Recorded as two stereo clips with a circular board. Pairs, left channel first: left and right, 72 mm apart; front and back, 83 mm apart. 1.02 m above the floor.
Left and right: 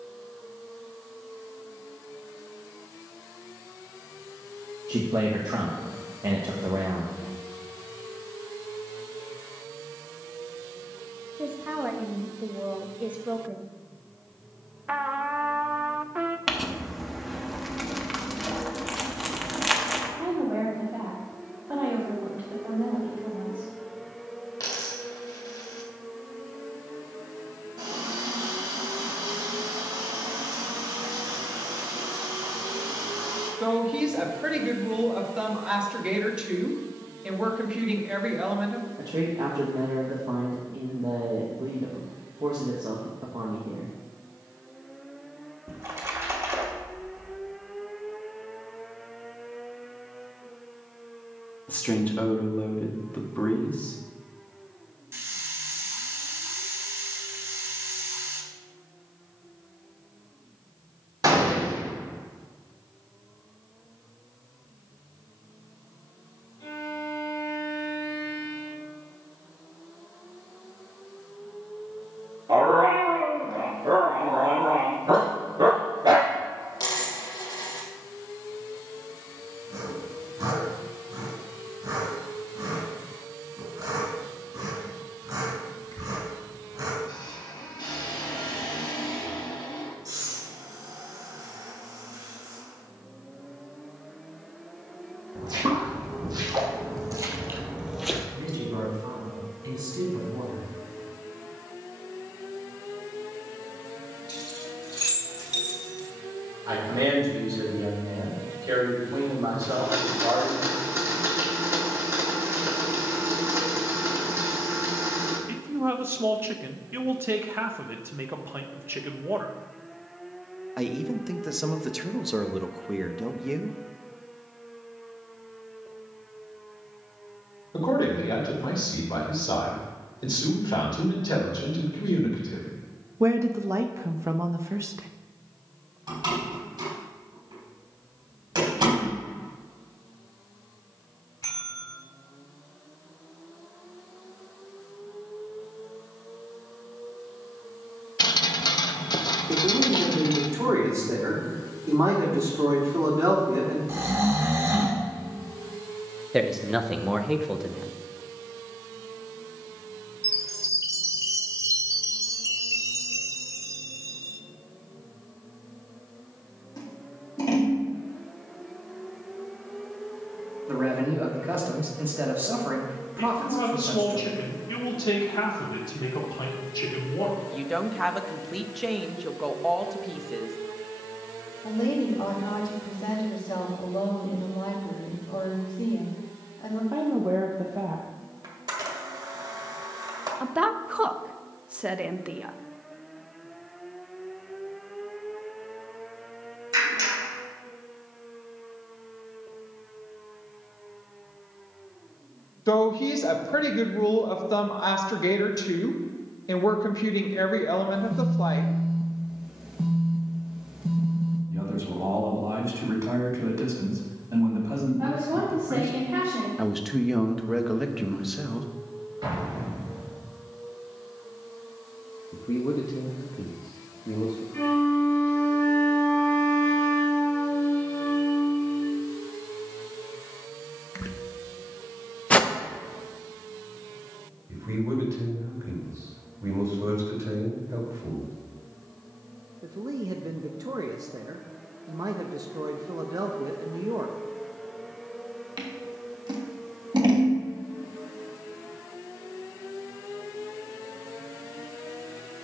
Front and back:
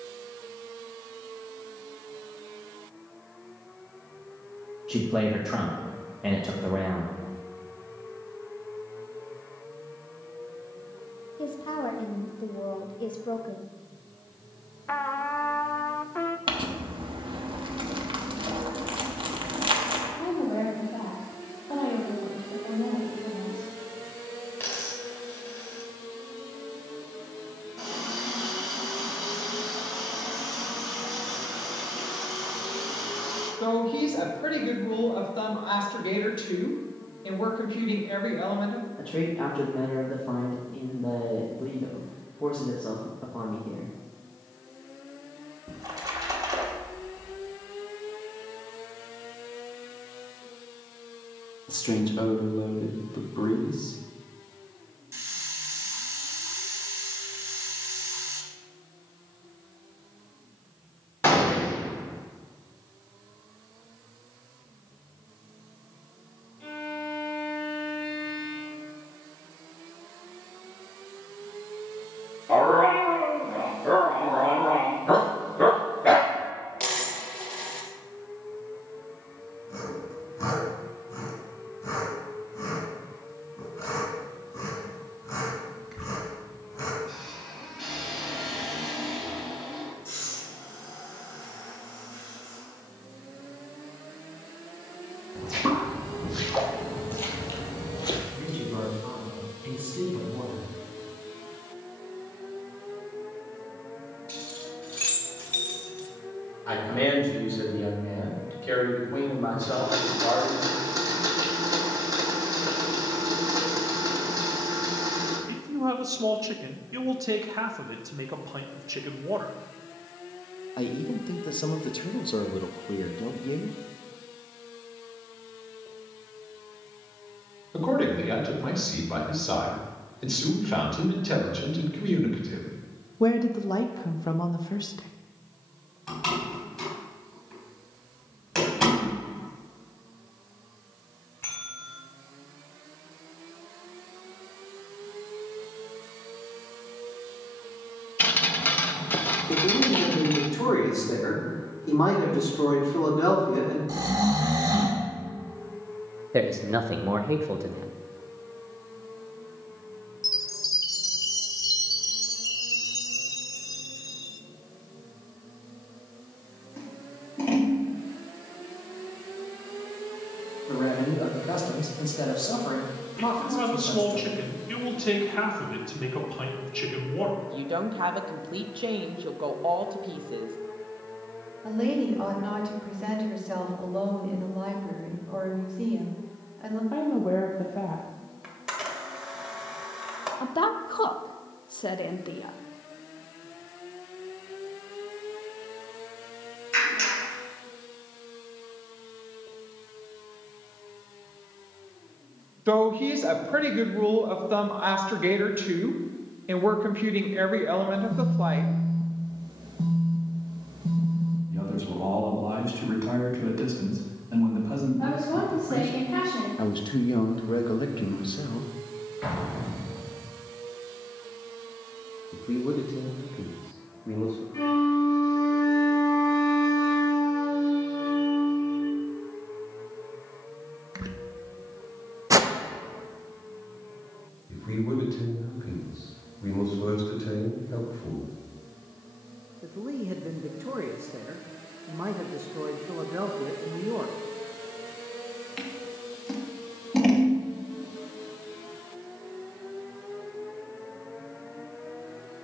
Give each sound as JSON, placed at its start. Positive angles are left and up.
{"t": 4.9, "sound": "a man speaking", "azimuth_deg": -100, "distance_m": 1.2}
{"t": 11.4, "sound": "a woman speaking", "azimuth_deg": -20, "distance_m": 1.2}
{"t": 14.9, "sound": "a trumpet", "azimuth_deg": -35, "distance_m": 0.6}
{"t": 16.5, "sound": "crumpling", "azimuth_deg": 180, "distance_m": 1.0}
{"t": 20.2, "sound": "a woman speaking", "azimuth_deg": -40, "distance_m": 2.5}
{"t": 24.6, "sound": "a dropped coin", "azimuth_deg": 60, "distance_m": 1.8}
{"t": 27.8, "sound": "a running tap", "azimuth_deg": -95, "distance_m": 3.5}
{"t": 33.6, "sound": "a woman speaking", "azimuth_deg": -15, "distance_m": 1.6}
{"t": 39.0, "sound": "a man speaking", "azimuth_deg": -75, "distance_m": 1.4}
{"t": 45.7, "sound": "a splash", "azimuth_deg": -140, "distance_m": 1.8}
{"t": 51.7, "sound": "a man speaking", "azimuth_deg": 20, "distance_m": 1.6}
{"t": 55.1, "sound": "a hiss", "azimuth_deg": -135, "distance_m": 1.3}
{"t": 61.2, "sound": "a gunshot", "azimuth_deg": -65, "distance_m": 4.0}
{"t": 66.6, "sound": "a violin", "azimuth_deg": 70, "distance_m": 2.0}
{"t": 72.5, "sound": "a dog barking", "azimuth_deg": -80, "distance_m": 3.0}
{"t": 76.8, "sound": "a dropped coin", "azimuth_deg": 75, "distance_m": 3.0}
{"t": 79.7, "sound": "sawing", "azimuth_deg": -55, "distance_m": 4.5}
{"t": 85.9, "sound": "a squeak", "azimuth_deg": 90, "distance_m": 3.0}
{"t": 90.0, "sound": "breathing", "azimuth_deg": -65, "distance_m": 4.5}
{"t": 95.3, "sound": "footsteps", "azimuth_deg": -100, "distance_m": 4.0}
{"t": 98.3, "sound": "a woman speaking", "azimuth_deg": -110, "distance_m": 4.0}
{"t": 104.3, "sound": "keys jangling", "azimuth_deg": 65, "distance_m": 3.0}
{"t": 106.7, "sound": "a man speaking", "azimuth_deg": -65, "distance_m": 4.0}
{"t": 109.6, "sound": "a blender", "azimuth_deg": -140, "distance_m": 2.0}
{"t": 115.5, "sound": "a man speaking", "azimuth_deg": -145, "distance_m": 0.9}
{"t": 120.8, "sound": "a man speaking", "azimuth_deg": -5, "distance_m": 0.7}
{"t": 127.7, "sound": "a man speaking", "azimuth_deg": 85, "distance_m": 2.5}
{"t": 133.2, "sound": "a woman speaking", "azimuth_deg": -40, "distance_m": 0.6}
{"t": 136.1, "sound": "a door slam", "azimuth_deg": -85, "distance_m": 4.0}
{"t": 141.4, "sound": "a bell", "azimuth_deg": 55, "distance_m": 1.4}
{"t": 148.2, "sound": "dripping", "azimuth_deg": 65, "distance_m": 0.6}
{"t": 149.5, "sound": "a man speaking", "azimuth_deg": -50, "distance_m": 3.0}
{"t": 153.9, "sound": "snoring", "azimuth_deg": -140, "distance_m": 1.5}
{"t": 156.3, "sound": "a man speaking", "azimuth_deg": -170, "distance_m": 0.6}
{"t": 160.2, "sound": "a chime", "azimuth_deg": -40, "distance_m": 0.6}
{"t": 166.8, "sound": "scissors", "azimuth_deg": 60, "distance_m": 2.5}
{"t": 170.7, "sound": "a man speaking", "azimuth_deg": -30, "distance_m": 2.0}
{"t": 173.2, "sound": "a man speaking", "azimuth_deg": 75, "distance_m": 2.5}
{"t": 177.4, "sound": "a woman speaking", "azimuth_deg": 180, "distance_m": 0.7}
{"t": 181.6, "sound": "a woman speaking", "azimuth_deg": 100, "distance_m": 2.0}
{"t": 186.9, "sound": "a woman speaking", "azimuth_deg": -55, "distance_m": 1.0}
{"t": 188.4, "sound": "a camera shutter", "azimuth_deg": -100, "distance_m": 1.7}
{"t": 190.4, "sound": "a woman speaking", "azimuth_deg": -15, "distance_m": 0.6}
{"t": 196.7, "sound": "a clap", "azimuth_deg": -75, "distance_m": 4.5}
{"t": 202.7, "sound": "a woman speaking", "azimuth_deg": 115, "distance_m": 0.9}
{"t": 207.9, "sound": "a phone buzzing", "azimuth_deg": -165, "distance_m": 1.4}
{"t": 211.5, "sound": "a man speaking", "azimuth_deg": -130, "distance_m": 2.5}
{"t": 215.0, "sound": "a woman speaking", "azimuth_deg": -50, "distance_m": 2.5}
{"t": 216.6, "sound": "a man speaking", "azimuth_deg": -5, "distance_m": 1.0}
{"t": 219.2, "sound": "an explosion", "azimuth_deg": -90, "distance_m": 5.0}
{"t": 222.3, "sound": "a man speaking", "azimuth_deg": 55, "distance_m": 0.9}
{"t": 224.5, "sound": "a flute", "azimuth_deg": 35, "distance_m": 1.3}
{"t": 230.9, "sound": "a squeak", "azimuth_deg": 140, "distance_m": 0.6}
{"t": 232.3, "sound": "a whoosh", "azimuth_deg": 155, "distance_m": 0.6}
{"t": 234.5, "sound": "a man speaking", "azimuth_deg": -45, "distance_m": 3.5}
{"t": 239.6, "sound": "a man speaking", "azimuth_deg": -120, "distance_m": 0.7}
{"t": 245.6, "sound": "scissors", "azimuth_deg": -90, "distance_m": 1.5}